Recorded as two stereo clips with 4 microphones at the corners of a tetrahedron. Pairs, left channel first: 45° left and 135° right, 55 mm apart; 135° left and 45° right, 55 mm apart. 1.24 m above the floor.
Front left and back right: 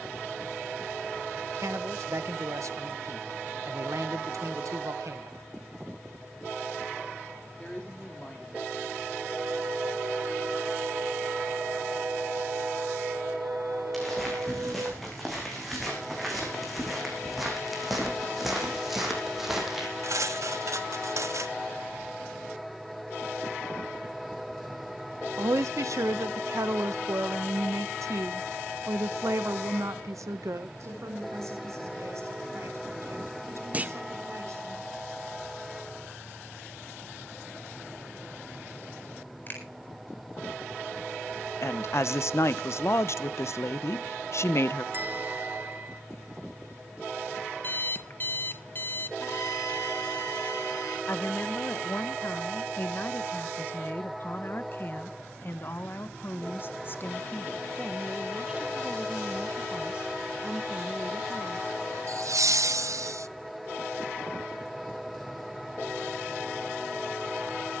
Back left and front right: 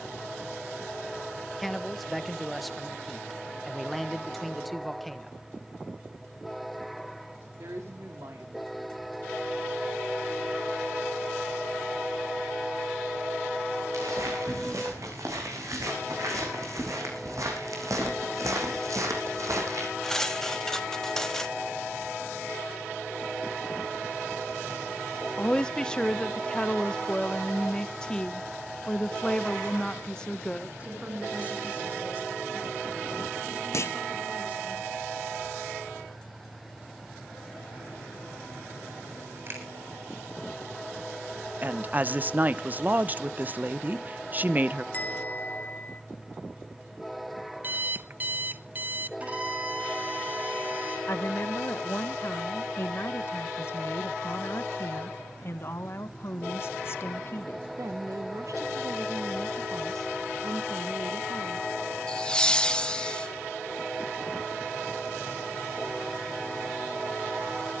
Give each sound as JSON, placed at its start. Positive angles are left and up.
{"t": 1.6, "sound": "a man speaking", "azimuth_deg": -140, "distance_m": 1.2}
{"t": 7.6, "sound": "a woman speaking", "azimuth_deg": -25, "distance_m": 2.5}
{"t": 9.3, "sound": "a flute", "azimuth_deg": -125, "distance_m": 1.2}
{"t": 13.9, "sound": "footsteps", "azimuth_deg": -45, "distance_m": 6.5}
{"t": 20.0, "sound": "cutlery clinking", "azimuth_deg": -145, "distance_m": 1.1}
{"t": 25.4, "sound": "a woman speaking", "azimuth_deg": -150, "distance_m": 0.9}
{"t": 30.8, "sound": "a woman speaking", "azimuth_deg": -110, "distance_m": 7.0}
{"t": 33.7, "sound": "a clunk", "azimuth_deg": 165, "distance_m": 0.6}
{"t": 39.5, "sound": "a finger snap", "azimuth_deg": -5, "distance_m": 7.5}
{"t": 41.6, "sound": "a woman speaking", "azimuth_deg": 10, "distance_m": 0.6}
{"t": 44.9, "sound": "a bell", "azimuth_deg": -175, "distance_m": 1.0}
{"t": 47.6, "sound": "an alarm clock", "azimuth_deg": 5, "distance_m": 0.5}
{"t": 49.2, "sound": "a violin", "azimuth_deg": 20, "distance_m": 7.0}
{"t": 51.1, "sound": "a woman speaking", "azimuth_deg": 95, "distance_m": 0.7}
{"t": 57.8, "sound": "a woman speaking", "azimuth_deg": -65, "distance_m": 0.8}
{"t": 62.1, "sound": "laughter", "azimuth_deg": -150, "distance_m": 0.6}